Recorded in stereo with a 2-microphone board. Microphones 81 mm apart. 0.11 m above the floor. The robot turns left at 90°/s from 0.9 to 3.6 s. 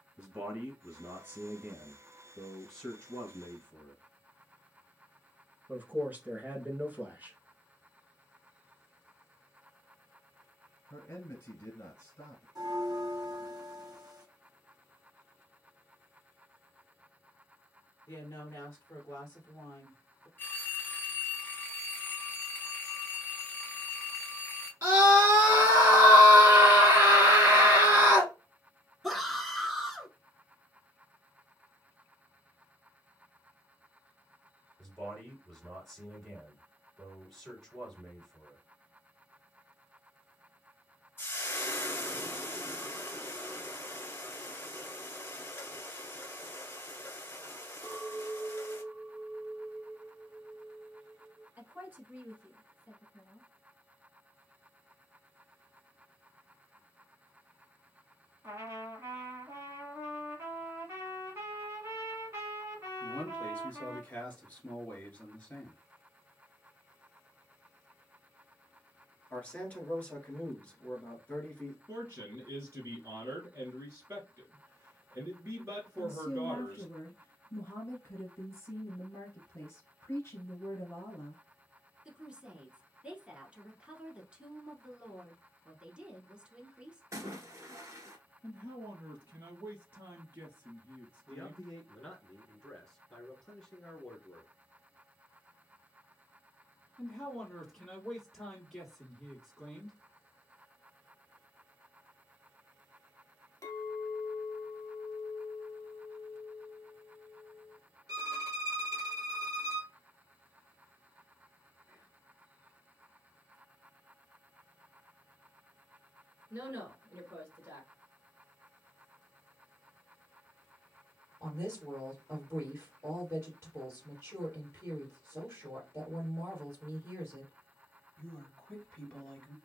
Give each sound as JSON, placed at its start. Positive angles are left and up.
{"t": 0.2, "sound": "a man speaking", "side_deg": -15, "distance_m": 1.5}
{"t": 5.7, "sound": "a man speaking", "side_deg": -20, "distance_m": 1.1}
{"t": 10.9, "sound": "a man speaking", "side_deg": 30, "distance_m": 1.5}
{"t": 12.6, "sound": "a bell", "side_deg": -50, "distance_m": 1.6}
{"t": 18.1, "sound": "a woman speaking", "side_deg": 25, "distance_m": 1.2}
{"t": 20.4, "sound": "a phone ringing", "side_deg": 25, "distance_m": 0.7}
{"t": 24.8, "sound": "a scream", "side_deg": -35, "distance_m": 1.5}
{"t": 29.0, "sound": "a scream", "side_deg": 0, "distance_m": 1.1}
{"t": 34.8, "sound": "a man speaking", "side_deg": 5, "distance_m": 2.0}
{"t": 41.2, "sound": "frying", "side_deg": 30, "distance_m": 1.1}
{"t": 47.8, "sound": "a clink", "side_deg": -45, "distance_m": 1.8}
{"t": 51.6, "sound": "a woman speaking", "side_deg": -25, "distance_m": 1.2}
{"t": 58.4, "sound": "a trumpet", "side_deg": -35, "distance_m": 2.0}
{"t": 63.0, "sound": "a man speaking", "side_deg": 20, "distance_m": 1.6}
{"t": 69.3, "sound": "a man speaking", "side_deg": 20, "distance_m": 1.4}
{"t": 71.9, "sound": "a man speaking", "side_deg": -35, "distance_m": 1.5}
{"t": 76.0, "sound": "a woman speaking", "side_deg": 35, "distance_m": 1.3}
{"t": 82.0, "sound": "a woman speaking", "side_deg": -15, "distance_m": 1.1}
{"t": 87.1, "sound": "a splash", "side_deg": -40, "distance_m": 0.9}
{"t": 88.4, "sound": "a man speaking", "side_deg": -25, "distance_m": 1.5}
{"t": 91.3, "sound": "a man speaking", "side_deg": 5, "distance_m": 1.4}
{"t": 97.0, "sound": "a man speaking", "side_deg": 5, "distance_m": 1.6}
{"t": 103.6, "sound": "a clink", "side_deg": 40, "distance_m": 1.1}
{"t": 108.1, "sound": "a violin", "side_deg": -45, "distance_m": 1.1}
{"t": 111.9, "sound": "whispering", "side_deg": -20, "distance_m": 2.0}
{"t": 116.5, "sound": "a woman speaking", "side_deg": -30, "distance_m": 1.7}
{"t": 121.4, "sound": "a woman speaking", "side_deg": -30, "distance_m": 1.9}
{"t": 128.2, "sound": "a woman speaking", "side_deg": 15, "distance_m": 2.0}